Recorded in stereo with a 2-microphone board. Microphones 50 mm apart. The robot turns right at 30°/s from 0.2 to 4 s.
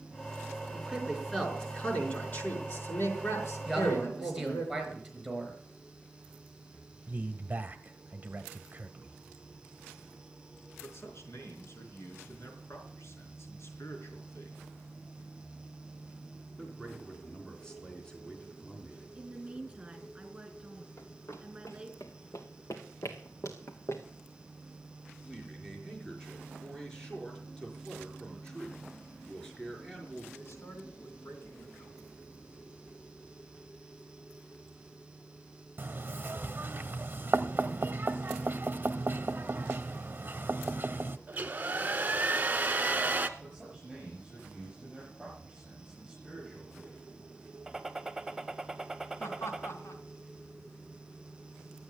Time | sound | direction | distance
0.7 | a man speaking | 10° right | 5 m
3.6 | a man speaking | 10° left (ahead or behind) | 4.5 m
7.1 | a man speaking | 35° right (ahead or behind) | 1.1 m
10.8 | a man speaking | 60° left (ahead or behind) | 4 m
16.6 | a man speaking | 15° left (ahead or behind) | 4.5 m
19.1 | a woman speaking | 15° right (ahead or behind) | 3.5 m
21.0 | running footsteps | 60° left (ahead or behind) | 2 m
25.2 | a man speaking | 15° left (ahead or behind) | 4.5 m
30.4 | a man speaking | 65° left (ahead or behind) | 4 m
35.8 | knocking | 40° right (ahead or behind) | 0.8 m
41.3 | a hair dryer | 30° right (ahead or behind) | 0.8 m
43.4 | a man speaking | centre (ahead or behind) | 6.5 m
47.7 | a gunshot | 10° right (ahead or behind) | 0.7 m
49.2 | laughter | 70° left (ahead or behind) | 3.5 m